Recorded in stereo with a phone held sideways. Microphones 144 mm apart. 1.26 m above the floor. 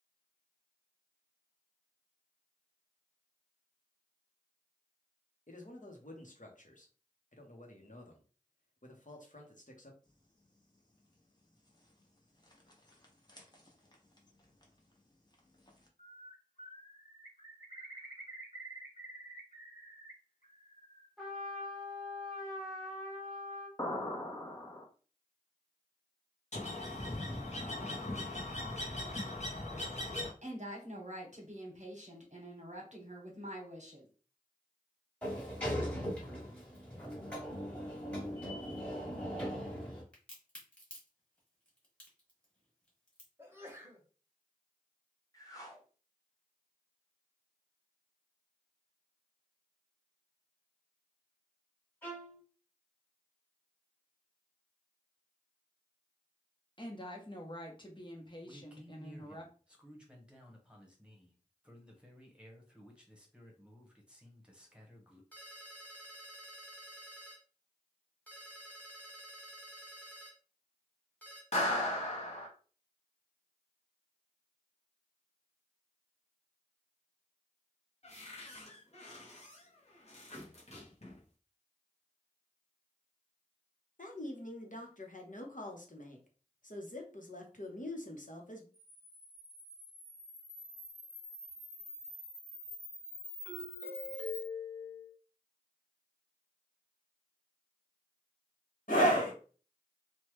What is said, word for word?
It is one of those wooden structures. I don't know whether you know them, with a false front that sticks up. And I've no right to be impatient and interrupting her with my wishes. And I've no right to be impatient and interrupt. Scrooge bent down upon his knee, for in the very air through which the spirit moved, it seemed to scatter gl- That evening the doctor had no calls to make, so Zip was left to amuse himself as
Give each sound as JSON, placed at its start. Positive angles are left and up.
{"t": 5.5, "sound": "a man speaking", "side_deg": 60, "distance_m": 0.8}
{"t": 10.0, "sound": "crumpling", "side_deg": 30, "distance_m": 0.8}
{"t": 16.0, "sound": "a bird", "side_deg": 45, "distance_m": 1.6}
{"t": 21.2, "sound": "a trumpet", "side_deg": 0, "distance_m": 1.1}
{"t": 23.8, "sound": "an explosion", "side_deg": 20, "distance_m": 0.6}
{"t": 26.5, "sound": "a bird", "side_deg": 55, "distance_m": 0.8}
{"t": 30.4, "sound": "a woman speaking", "side_deg": -55, "distance_m": 1.0}
{"t": 35.2, "sound": "a sliding door", "side_deg": 10, "distance_m": 1.4}
{"t": 40.1, "sound": "a crack", "side_deg": 10, "distance_m": 1.4}
{"t": 43.4, "sound": "a sneeze", "side_deg": -15, "distance_m": 1.0}
{"t": 45.3, "sound": "a whoosh", "side_deg": 25, "distance_m": 0.9}
{"t": 52.0, "sound": "a violin", "side_deg": 10, "distance_m": 1.6}
{"t": 56.8, "sound": "a woman speaking", "side_deg": 35, "distance_m": 0.8}
{"t": 58.4, "sound": "a man speaking", "side_deg": -5, "distance_m": 1.0}
{"t": 65.3, "sound": "a ringtone", "side_deg": 10, "distance_m": 1.0}
{"t": 71.5, "sound": "a clap", "side_deg": 50, "distance_m": 1.2}
{"t": 78.0, "sound": "a cupboard door", "side_deg": 50, "distance_m": 0.8}
{"t": 84.0, "sound": "a woman speaking", "side_deg": 65, "distance_m": 0.8}
{"t": 88.7, "sound": "a camera shutter", "side_deg": 30, "distance_m": 1.4}
{"t": 93.5, "sound": "a doorbell", "side_deg": 15, "distance_m": 1.6}
{"t": 98.9, "sound": "a scream", "side_deg": 75, "distance_m": 1.1}